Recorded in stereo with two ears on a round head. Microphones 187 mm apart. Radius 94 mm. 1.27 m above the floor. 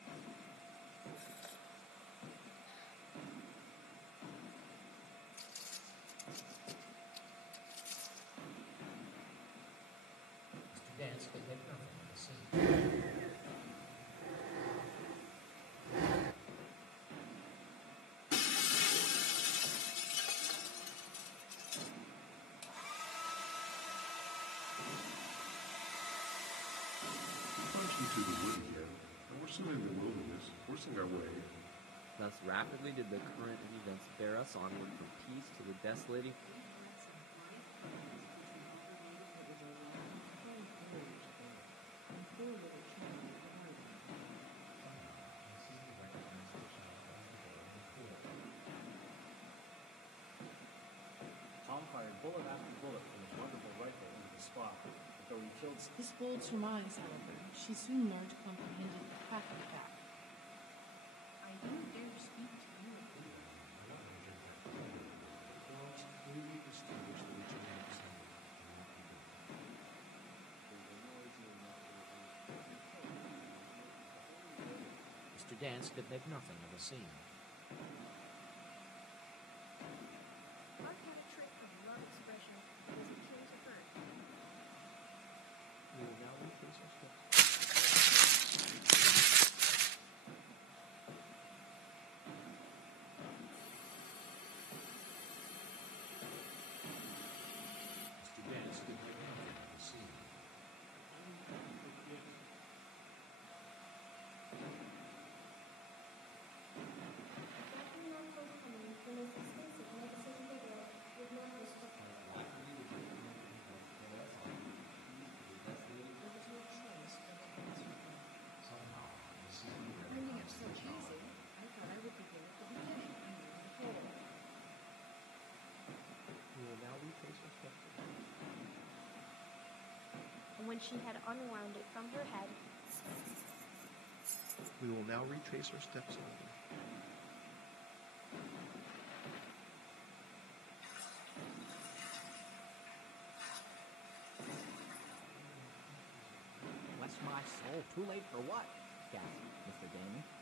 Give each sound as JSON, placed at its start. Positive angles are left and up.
{"t": 1.2, "sound": "a gasp", "side_deg": 5, "distance_m": 4.5}
{"t": 5.3, "sound": "crumpling", "side_deg": 10, "distance_m": 7.0}
{"t": 10.7, "sound": "a man speaking", "side_deg": 5, "distance_m": 7.0}
{"t": 12.5, "sound": "breathing", "side_deg": -70, "distance_m": 0.6}
{"t": 18.3, "sound": "breaking glass", "side_deg": 65, "distance_m": 1.8}
{"t": 22.6, "sound": "a hair dryer", "side_deg": 0, "distance_m": 3.0}
{"t": 27.6, "sound": "a man speaking", "side_deg": -80, "distance_m": 3.0}
{"t": 32.2, "sound": "a man speaking", "side_deg": -60, "distance_m": 0.6}
{"t": 36.4, "sound": "a woman speaking", "side_deg": -80, "distance_m": 4.0}
{"t": 39.4, "sound": "a woman speaking", "side_deg": -65, "distance_m": 2.0}
{"t": 44.8, "sound": "a man speaking", "side_deg": -40, "distance_m": 4.5}
{"t": 51.6, "sound": "a man speaking", "side_deg": -30, "distance_m": 2.5}
{"t": 56.0, "sound": "a woman speaking", "side_deg": -30, "distance_m": 1.5}
{"t": 61.4, "sound": "a woman speaking", "side_deg": 45, "distance_m": 2.5}
{"t": 63.1, "sound": "a man speaking", "side_deg": -40, "distance_m": 6.0}
{"t": 65.5, "sound": "a man speaking", "side_deg": -40, "distance_m": 4.5}
{"t": 70.7, "sound": "a man speaking", "side_deg": -20, "distance_m": 2.5}
{"t": 75.3, "sound": "a man speaking", "side_deg": -5, "distance_m": 1.1}
{"t": 80.8, "sound": "a woman speaking", "side_deg": 70, "distance_m": 1.0}
{"t": 85.9, "sound": "a man speaking", "side_deg": 25, "distance_m": 0.9}
{"t": 87.3, "sound": "crumpling", "side_deg": -50, "distance_m": 0.7}
{"t": 93.5, "sound": "a hiss", "side_deg": 25, "distance_m": 3.5}
{"t": 98.2, "sound": "a man speaking", "side_deg": -60, "distance_m": 3.0}
{"t": 101.0, "sound": "a man speaking", "side_deg": -40, "distance_m": 4.0}
{"t": 107.6, "sound": "a woman speaking", "side_deg": -20, "distance_m": 5.0}
{"t": 112.0, "sound": "a man speaking", "side_deg": -30, "distance_m": 8.0}
{"t": 116.2, "sound": "a woman speaking", "side_deg": -20, "distance_m": 6.5}
{"t": 118.6, "sound": "a man speaking", "side_deg": -20, "distance_m": 10.0}
{"t": 120.1, "sound": "a woman speaking", "side_deg": -50, "distance_m": 2.5}
{"t": 126.5, "sound": "a man speaking", "side_deg": -15, "distance_m": 1.2}
{"t": 130.6, "sound": "a woman speaking", "side_deg": 5, "distance_m": 0.8}
{"t": 132.9, "sound": "keys jangling", "side_deg": -40, "distance_m": 0.9}
{"t": 134.8, "sound": "a man speaking", "side_deg": -50, "distance_m": 0.9}
{"t": 140.8, "sound": "a splash", "side_deg": 50, "distance_m": 2.5}
{"t": 145.3, "sound": "a man speaking", "side_deg": -85, "distance_m": 9.5}
{"t": 147.0, "sound": "a man speaking", "side_deg": -30, "distance_m": 0.5}